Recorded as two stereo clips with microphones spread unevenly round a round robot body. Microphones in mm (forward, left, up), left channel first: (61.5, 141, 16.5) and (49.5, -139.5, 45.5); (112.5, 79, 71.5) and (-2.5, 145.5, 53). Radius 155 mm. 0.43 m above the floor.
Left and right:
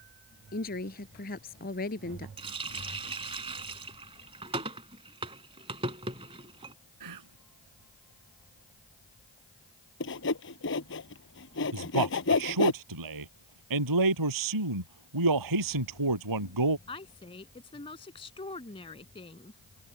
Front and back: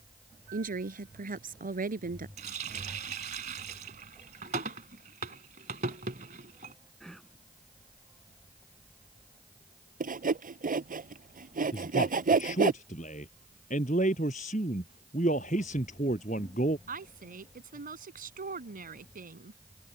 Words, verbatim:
injury had perhaps already been done. It was but a short delay, and late or soon we all hasten towards one goal. I say it's the most extraordinary thing.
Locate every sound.
0.5 s a woman speaking: 150° left
2.4 s a running tap: 165° right
7.0 s whispering: 120° right
10.0 s sawing: 140° left
11.7 s a man speaking: 85° right
16.9 s a woman speaking: 160° left